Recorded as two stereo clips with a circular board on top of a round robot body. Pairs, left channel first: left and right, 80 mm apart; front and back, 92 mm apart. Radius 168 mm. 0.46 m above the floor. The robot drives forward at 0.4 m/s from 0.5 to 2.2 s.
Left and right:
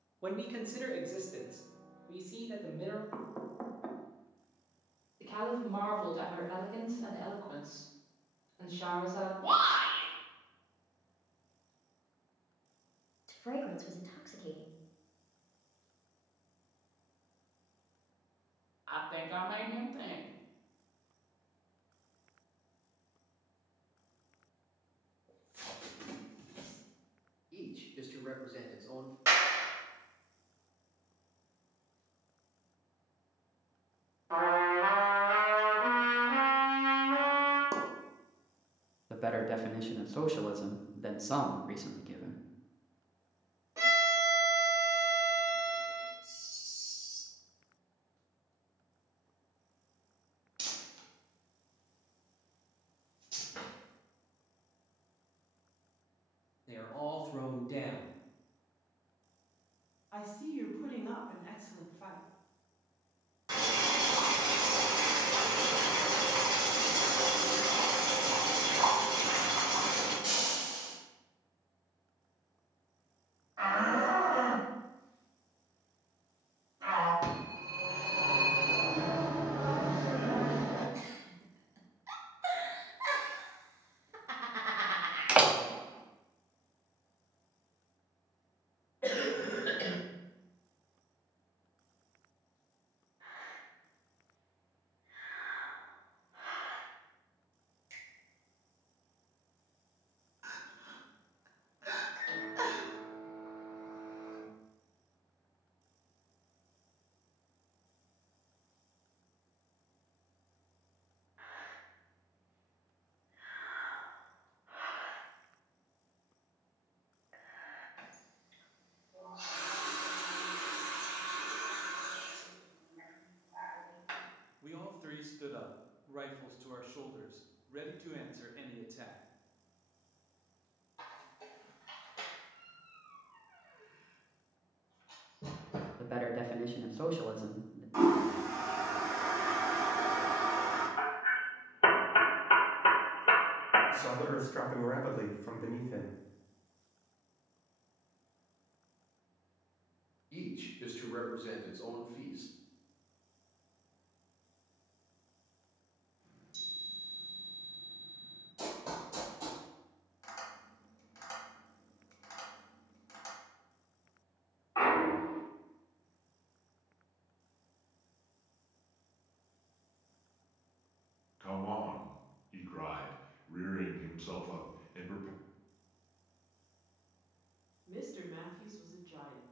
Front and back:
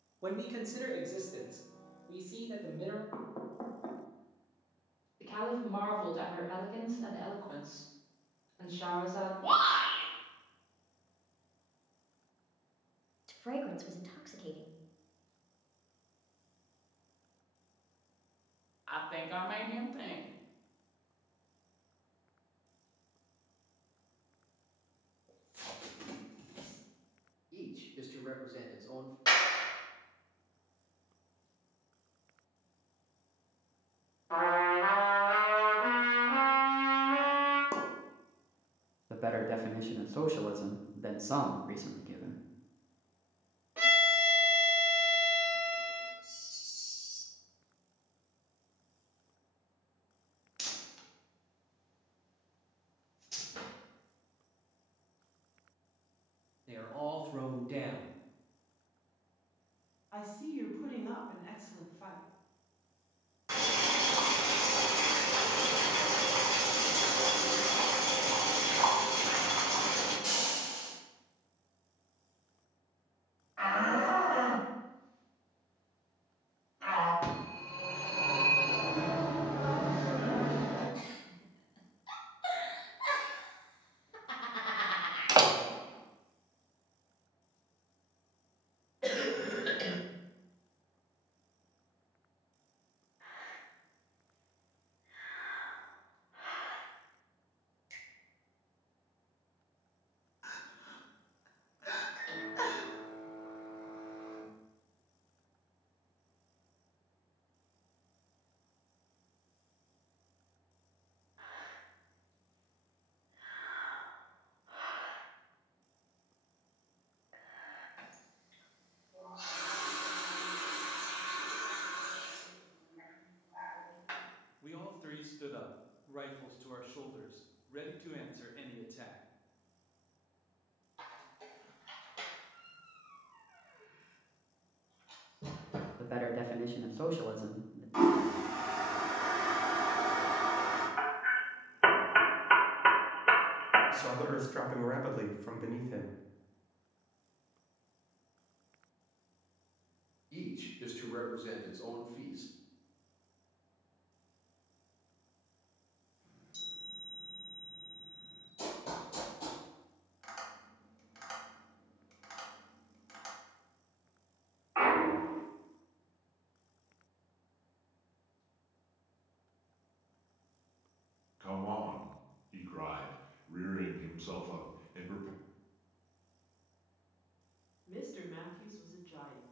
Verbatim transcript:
When we consider existence, we see that the mineral. The Caliph marveled at her elegance and eloquence, and Shahrazad. Why? The fragrance was intoxicating. I think I made him think. Each is to represent its own. A better definition of socialism than some recently given. They are all thrown down. I see you're putting up an excellent fight. We all three stood up, rifles to our shoulders, ready to answer any attack. A better definition of socialism. He saw the earth dropping rapidly from beneath him. Each is to represent its own feast. Come on, he cried, rearing himself up and preparing. Mister Matthews was a giant.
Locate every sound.
0.2 s a man speaking: 150° right, 0.8 m; by 3.0 s 170° right, 1.3 m
3.1 s knocking: 5° left, 0.7 m
5.2 s a woman speaking: 70° right, 1.9 m
9.4 s a shout: 75° right, 1.7 m
13.3 s a woman speaking: 90° left, 0.9 m
18.9 s a woman speaking: 90° right, 1.1 m
25.3 s tape being pulled: 125° right, 1.2 m
27.5 s a man speaking: 165° right, 1.6 m
29.3 s a clap: 40° right, 1.5 m
34.3 s a trumpet: 50° right, 1.2 m
37.7 s a pop: 55° right, 0.6 m
39.1 s a man speaking: 175° left, 0.7 m
43.8 s a violin: 120° right, 1.0 m
46.2 s a rattle: 45° right, 1.6 m
50.6 s crumpling: 90° right, 0.6 m
53.5 s a drawer: 175° left, 1.0 m
56.7 s a man speaking: 110° left, 1.0 m
60.1 s a woman speaking: 45° left, 1.5 m
63.5 s boiling: 125° right, 1.2 m
70.2 s frying: 95° right, 1.3 m
73.6 s a shout: 80° right, 1.9 m
77.2 s a phone ringing: 65° right, 1.4 m
80.9 s a giggle: 35° right, 0.6 m
85.3 s a door slam: 160° right, 0.7 m
89.0 s a cough: 85° left, 1.1 m
93.2 s breathing: 80° right, 1.5 m
97.9 s a finger snap: 135° right, 1.3 m
100.4 s crying: 50° right, 0.7 m
102.2 s a microwave: 65° right, 1.9 m
111.4 s breathing: 155° right, 0.6 m
118.0 s a running tap: 115° right, 1.9 m
124.6 s a man speaking: 55° right, 0.8 m
131.0 s a squeak: 140° left, 1.0 m
136.0 s a man speaking: 140° right, 0.7 m
137.9 s a toilet flushing: 80° right, 1.3 m
141.0 s hammering: 95° left, 0.6 m
143.9 s a man speaking: 85° left, 1.0 m
150.3 s a man speaking: 40° left, 1.3 m
156.2 s a chime: 105° right, 1.8 m
158.6 s running footsteps: 10° right, 1.1 m; by 159.6 s 50° right, 1.1 m
160.2 s tapping: 85° left, 1.6 m
164.8 s a clunk: 120° left, 0.9 m
171.4 s a man speaking: 150° left, 0.9 m
174.3 s chewing: 170° left, 1.8 m
177.9 s a woman speaking: 65° right, 1.2 m